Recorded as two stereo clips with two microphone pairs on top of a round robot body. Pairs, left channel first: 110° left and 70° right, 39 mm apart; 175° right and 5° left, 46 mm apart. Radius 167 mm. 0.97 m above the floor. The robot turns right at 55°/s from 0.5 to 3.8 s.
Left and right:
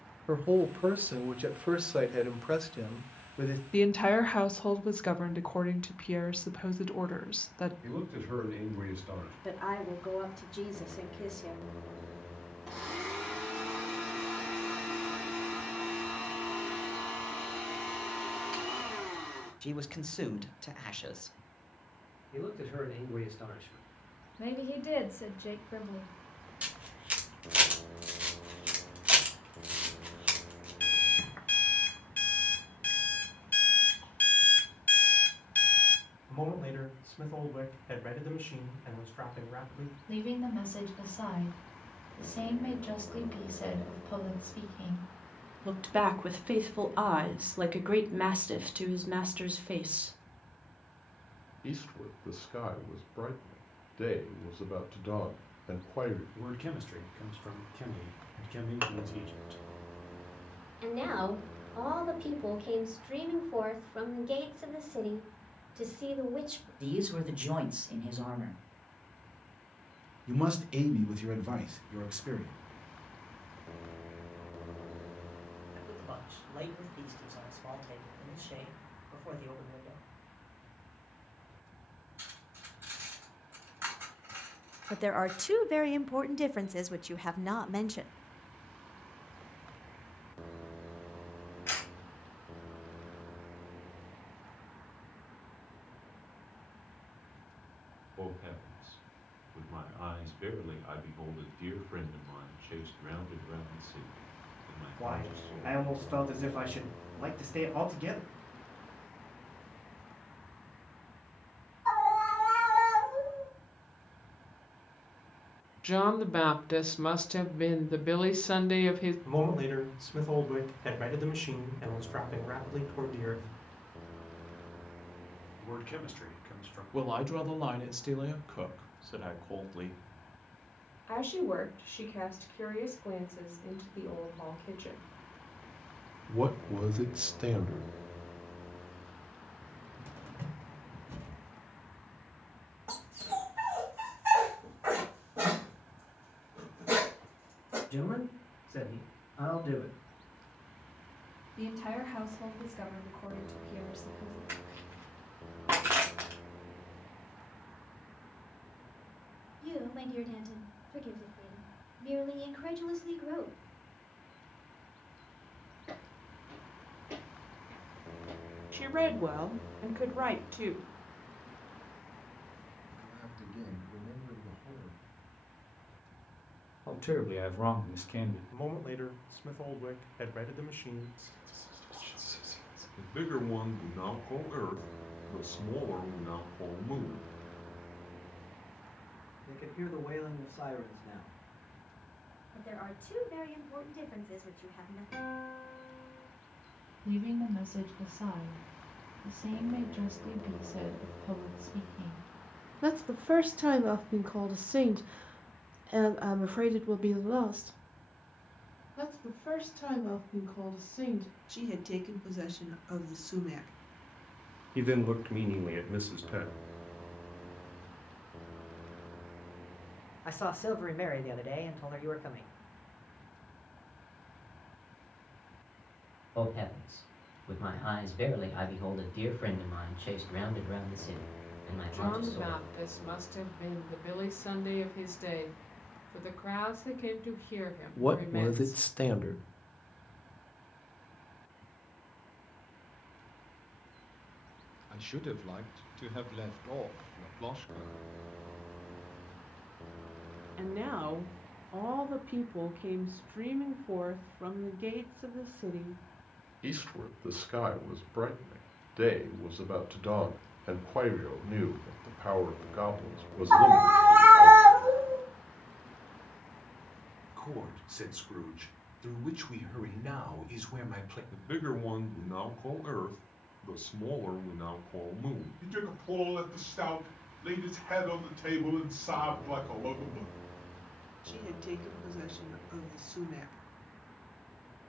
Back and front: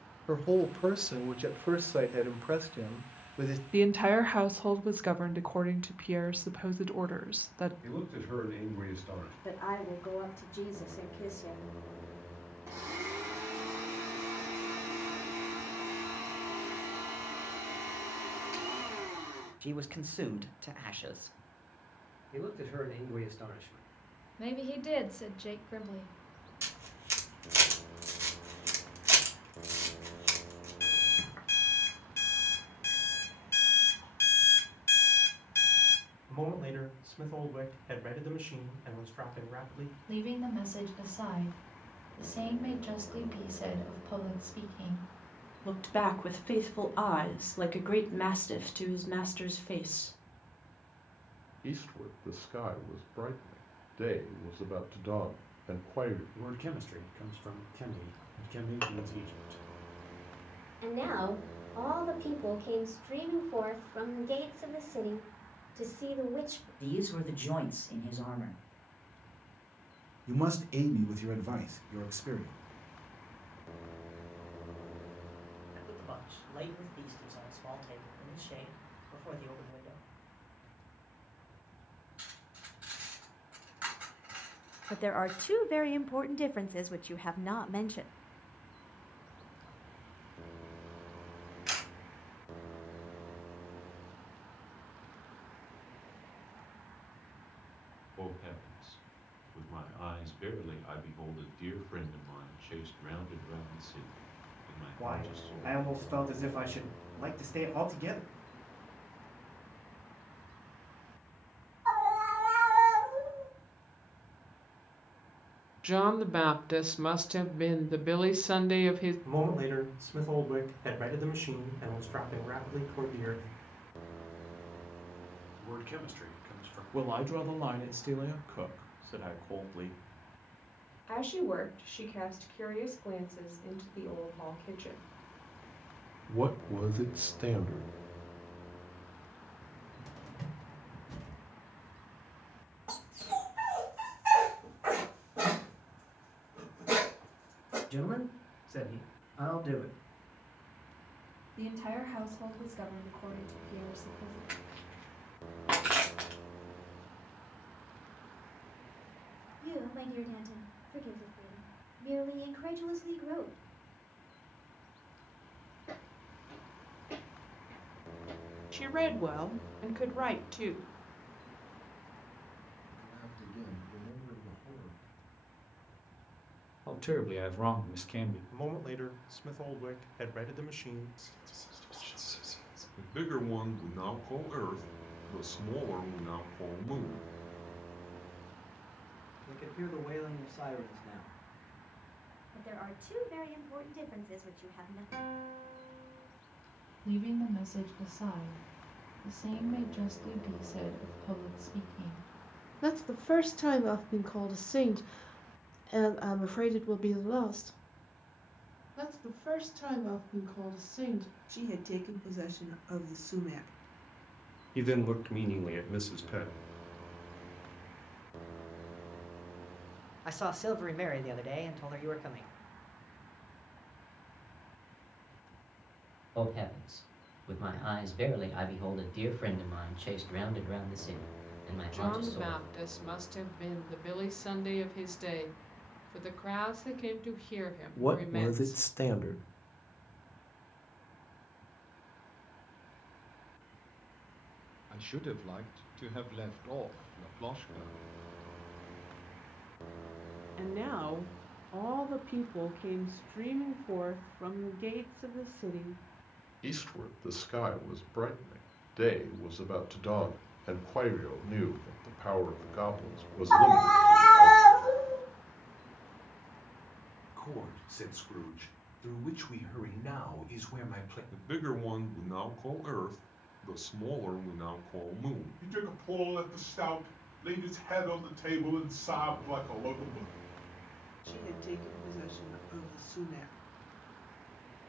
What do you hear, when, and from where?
0.3 s a man speaking: 90° right, 0.8 m; by 3.6 s 85° left, 0.8 m
3.7 s a woman speaking: 50° left, 0.6 m
7.8 s a man speaking: 40° right, 2 m
9.4 s a woman speaking: 170° right, 0.9 m
12.7 s a blender: 25° left, 0.5 m
19.6 s a man speaking: 40° left, 0.8 m
22.3 s a man speaking: 50° left, 1.0 m
24.4 s a woman speaking: 110° left, 0.9 m
26.6 s a camera shutter: 15° right, 1.1 m
30.8 s an alarm clock: 155° left, 0.6 m
36.3 s a man speaking: 65° left, 2 m
40.1 s a woman speaking: 55° left, 2.5 m
45.6 s a woman speaking: 120° right, 1.0 m
51.6 s a man speaking: 45° left, 0.7 m
56.4 s a man speaking: 5° left, 0.7 m
58.8 s dishes clattering: 115° right, 0.7 m
60.8 s a woman speaking: 5° right, 1.7 m
66.8 s a man speaking: 125° right, 1.5 m
70.3 s a man speaking: 10° right, 0.8 m
75.8 s a man speaking: 50° right, 2.0 m
82.2 s cutlery clinking: 55° right, 1.9 m
84.9 s a woman speaking: 140° right, 0.5 m
91.7 s a camera shutter: 90° left, 1.4 m
98.2 s a man speaking: 75° right, 1.5 m
105.0 s a man speaking: 25° right, 1.3 m
111.8 s a scream: 50° left, 2.0 m
115.8 s a woman speaking: 55° left, 0.7 m
119.2 s a man speaking: 20° left, 1.5 m
125.6 s a man speaking: 50° left, 1.9 m
126.9 s a woman speaking: straight ahead, 1.3 m
131.1 s a woman speaking: 125° left, 1.7 m
136.3 s a man speaking: 30° right, 0.9 m
139.6 s a cupboard door: 80° right, 1.3 m
142.9 s a dog barking: 45° right, 1.6 m
147.9 s a man speaking: 105° left, 1.7 m
151.6 s a woman speaking: 20° left, 1.3 m
154.5 s crushing: 60° right, 0.8 m
159.6 s a woman speaking: 30° left, 1.7 m
165.9 s footsteps: straight behind, 1.0 m; by 168.4 s 40° right, 2.5 m
168.7 s a woman speaking: 70° right, 0.9 m
172.9 s a man speaking: 115° right, 1.9 m
176.9 s a man speaking: 105° left, 0.9 m
178.5 s a man speaking: 105° left, 0.9 m
181.2 s whispering: 85° right, 1.6 m
183.0 s a man speaking: 105° left, 1.0 m
189.4 s a man speaking: 110° left, 1.7 m
192.5 s a woman speaking: 65° left, 1.3 m
195.1 s a guitar: 20° left, 1.2 m
197.1 s a woman speaking: 60° right, 1.2 m
202.8 s a woman speaking: 105° right, 0.5 m
209.0 s a woman speaking: 70° left, 1.5 m
211.5 s a woman speaking: 5° left, 0.9 m
214.8 s a man speaking: 95° right, 1.2 m
220.2 s a man speaking: 85° left, 0.8 m
226.3 s a man speaking: 80° left, 1.9 m
231.9 s a woman speaking: 105° left, 1.0 m
238.0 s a man speaking: 155° left, 0.7 m
244.9 s a man speaking: 20° right, 0.8 m
250.6 s a woman speaking: 35° right, 0.6 m
256.6 s a man speaking: 95° right, 1.2 m
263.5 s a scream: 95° right, 0.9 m
267.4 s a man speaking: 120° right, 1.4 m
271.3 s a man speaking: 95° left, 0.9 m
275.6 s a man speaking: 25° right, 1.4 m
281.2 s a woman speaking: 120° right, 1.3 m